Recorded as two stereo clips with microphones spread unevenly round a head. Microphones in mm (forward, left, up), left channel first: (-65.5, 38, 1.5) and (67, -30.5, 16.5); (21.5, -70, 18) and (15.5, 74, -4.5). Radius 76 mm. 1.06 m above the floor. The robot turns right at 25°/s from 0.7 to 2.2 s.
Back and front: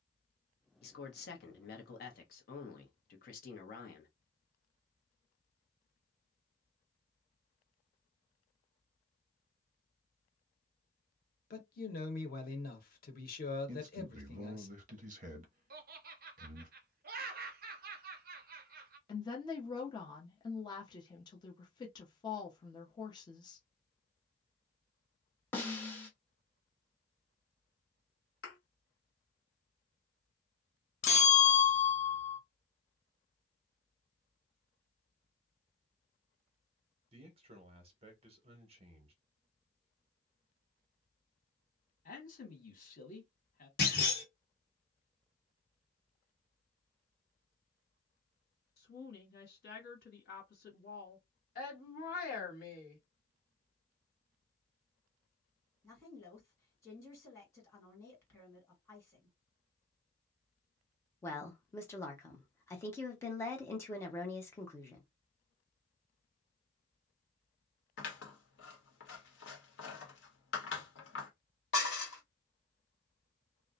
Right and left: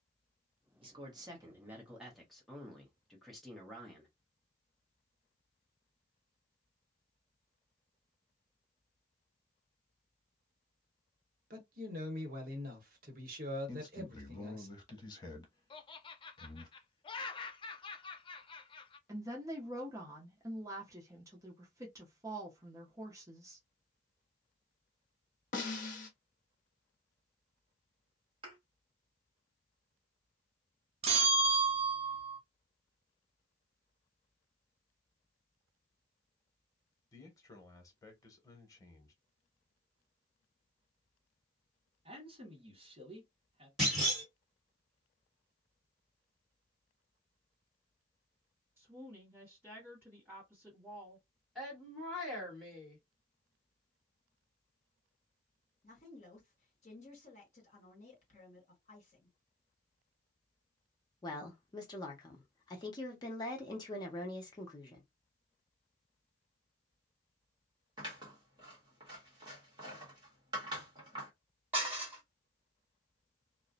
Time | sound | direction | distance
0.8 | a man speaking | 145° left | 0.9 m
11.5 | a man speaking | 125° left | 0.9 m
13.7 | a man speaking | 25° right | 1.0 m
15.7 | laughter | 30° right | 0.6 m
19.1 | a woman speaking | 130° left | 0.5 m
25.5 | a snare drum | 130° right | 0.7 m
28.4 | a thud | 155° left | 1.4 m
31.0 | a bell | 130° left | 0.5 m
37.1 | a man speaking | 25° right | 0.8 m
42.0 | a man speaking | 135° left | 1.2 m
43.8 | a clunk | straight behind | 1.4 m
48.8 | a woman speaking | 165° left | 1.7 m
51.5 | a woman speaking | straight behind | 1.6 m
55.8 | a woman speaking | 140° right | 1.5 m
61.2 | a woman speaking | 150° right | 0.8 m
68.0 | scissors | 160° left | 1.0 m
71.7 | dishes clattering | 170° left | 1.5 m